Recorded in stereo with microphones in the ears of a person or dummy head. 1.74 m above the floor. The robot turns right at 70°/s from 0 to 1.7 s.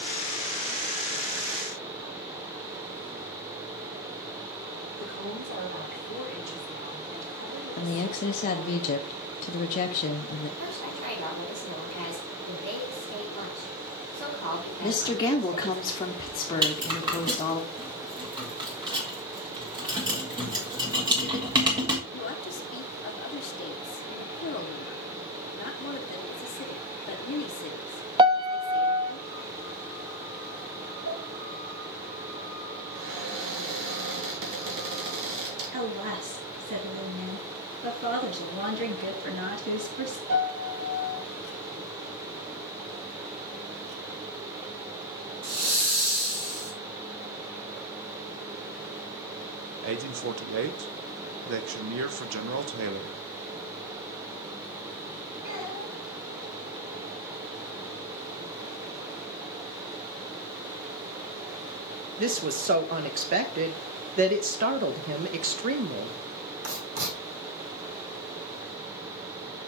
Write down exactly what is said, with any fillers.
From the exodus out of Egypt to the rejection of the... Mister Gamble comes from Pittsburgh, interposed Olive. You ought to speak of other states in a plural number. Not one of them is a city, but many cities, as they say in the book. Alas, said the little man, the fathers are wandering good for naught whose first... eighteen forty-eight, the Auctioneer for General Taylor. This was so unexpected that it startled him extremely.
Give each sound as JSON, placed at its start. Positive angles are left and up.
{"t": 5.0, "sound": "a woman speaking", "side_deg": -70, "distance_m": 3.5}
{"t": 7.8, "sound": "a woman speaking", "side_deg": 45, "distance_m": 0.7}
{"t": 10.6, "sound": "a woman speaking", "side_deg": -60, "distance_m": 3.5}
{"t": 14.8, "sound": "a woman speaking", "side_deg": 20, "distance_m": 0.8}
{"t": 16.6, "sound": "a rattle", "side_deg": -25, "distance_m": 1.7}
{"t": 22.1, "sound": "a woman speaking", "side_deg": 50, "distance_m": 1.0}
{"t": 28.2, "sound": "a piano", "side_deg": -25, "distance_m": 0.5}
{"t": 31.1, "sound": "dishes clattering", "side_deg": -65, "distance_m": 4.5}
{"t": 32.9, "sound": "a cupboard door", "side_deg": -70, "distance_m": 2.5}
{"t": 35.7, "sound": "a woman speaking", "side_deg": -40, "distance_m": 4.0}
{"t": 40.3, "sound": "a piano", "side_deg": -65, "distance_m": 4.0}
{"t": 45.4, "sound": "a hiss", "side_deg": -80, "distance_m": 4.0}
{"t": 49.8, "sound": "a man speaking", "side_deg": -70, "distance_m": 0.7}
{"t": 55.4, "sound": "a child speaking", "side_deg": -15, "distance_m": 2.5}
{"t": 62.2, "sound": "a woman speaking", "side_deg": -45, "distance_m": 0.8}
{"t": 66.6, "sound": "writing", "side_deg": -75, "distance_m": 4.0}